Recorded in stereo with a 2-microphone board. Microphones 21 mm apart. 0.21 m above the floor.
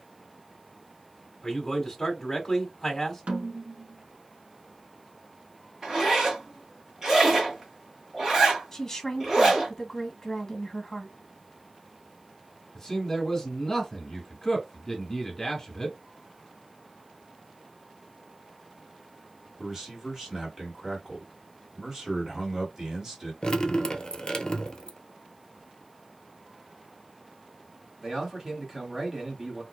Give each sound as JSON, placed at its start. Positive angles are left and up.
{"t": 1.4, "sound": "a man speaking", "side_deg": 10, "distance_m": 1.0}
{"t": 3.3, "sound": "a snare drum", "side_deg": -70, "distance_m": 0.9}
{"t": 5.8, "sound": "a zipper", "side_deg": -35, "distance_m": 2.0}
{"t": 8.7, "sound": "a woman speaking", "side_deg": 20, "distance_m": 1.4}
{"t": 12.8, "sound": "a man speaking", "side_deg": 25, "distance_m": 1.3}
{"t": 19.6, "sound": "a man speaking", "side_deg": -20, "distance_m": 1.6}
{"t": 23.4, "sound": "dripping", "side_deg": 50, "distance_m": 0.6}
{"t": 28.0, "sound": "a man speaking", "side_deg": -25, "distance_m": 1.2}